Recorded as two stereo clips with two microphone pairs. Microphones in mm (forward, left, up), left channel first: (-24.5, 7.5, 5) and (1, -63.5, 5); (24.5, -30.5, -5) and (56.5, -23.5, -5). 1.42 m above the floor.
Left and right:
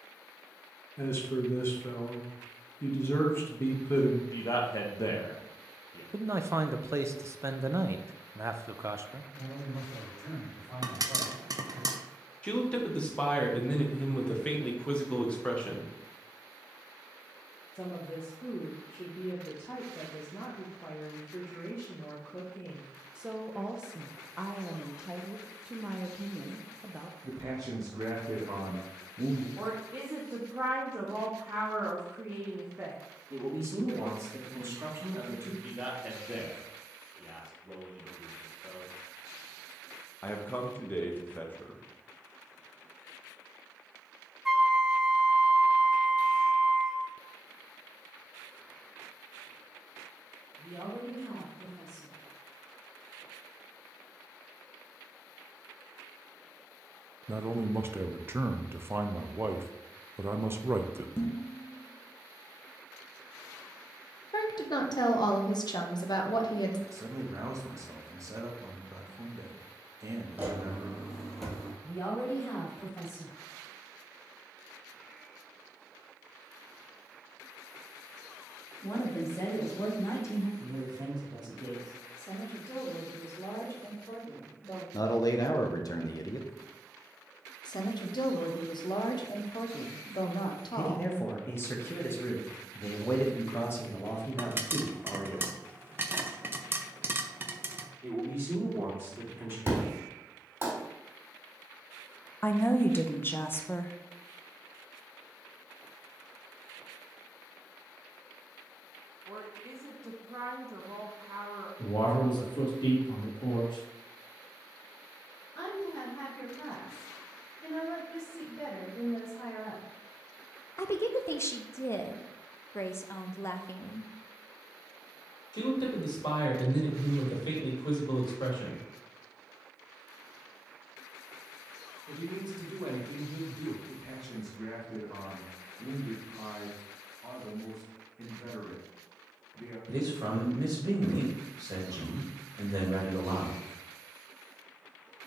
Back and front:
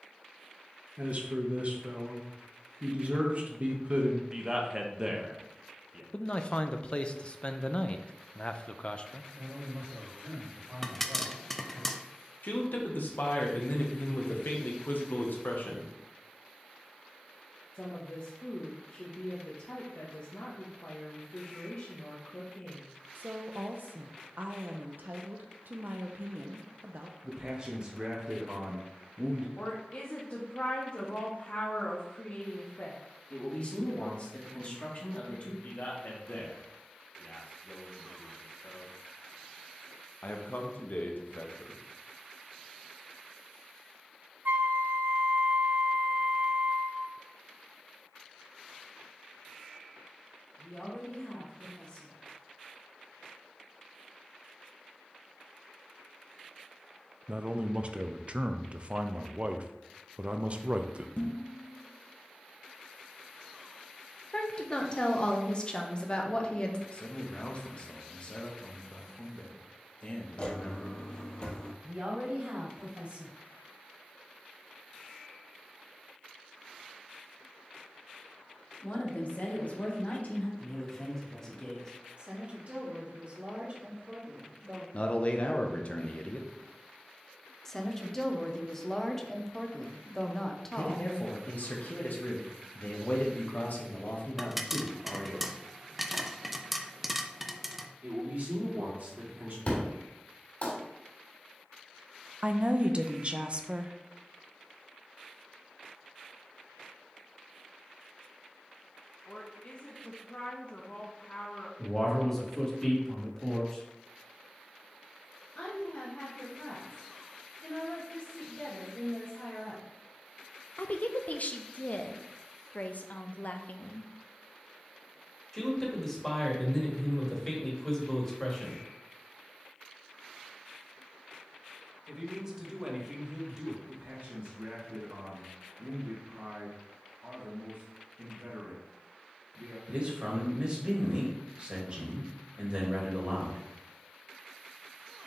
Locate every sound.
1.0 s a man speaking: 55° left, 1.3 m
4.3 s a man speaking: 75° left, 1.2 m
6.1 s a man speaking: 115° right, 0.6 m
9.4 s a man speaking: 25° left, 3 m
10.8 s a pop: 85° right, 0.6 m
12.4 s a man speaking: 175° right, 1.3 m
17.7 s a woman speaking: 170° left, 1.2 m
23.1 s a woman speaking: 5° left, 0.7 m
27.2 s a man speaking: 35° right, 1.1 m
29.6 s a woman speaking: 125° right, 1.2 m
33.3 s a man speaking: 120° right, 2.5 m
35.6 s a man speaking: 145° right, 1.8 m
40.2 s a man speaking: 175° left, 1.0 m
44.5 s a flute: 10° left, 0.6 m
50.6 s a woman speaking: 125° right, 2 m
57.3 s a man speaking: 25° right, 0.6 m
61.2 s dishes clattering: 165° left, 1.1 m
64.3 s a woman speaking: 135° left, 1.0 m
66.9 s a man speaking: 115° right, 1.3 m
70.4 s footsteps: 125° right, 2 m; by 71.7 s 170° left, 1.5 m
71.8 s a woman speaking: 55° left, 3.5 m
78.8 s a woman speaking: 160° left, 1.4 m
80.6 s a man speaking: 95° right, 2.0 m
82.2 s a woman speaking: 55° left, 2.5 m
84.9 s a man speaking: 145° left, 0.9 m
87.7 s a woman speaking: 115° left, 0.9 m
90.8 s a man speaking: 170° left, 1.4 m
94.4 s a pop: 60° right, 0.6 m
98.0 s a man speaking: 10° right, 3 m
99.7 s an explosion: 130° right, 3.5 m
102.4 s a woman speaking: 55° left, 0.7 m
109.3 s a woman speaking: 115° right, 1.3 m
111.8 s a man speaking: 115° left, 1.6 m
115.5 s a woman speaking: 165° left, 1.6 m
120.8 s a woman speaking: 165° left, 0.6 m
125.5 s a man speaking: 115° left, 1.9 m
132.1 s a man speaking: 55° right, 1.6 m
133.9 s a man speaking: 15° left, 1.8 m
139.9 s a man speaking: 40° right, 2 m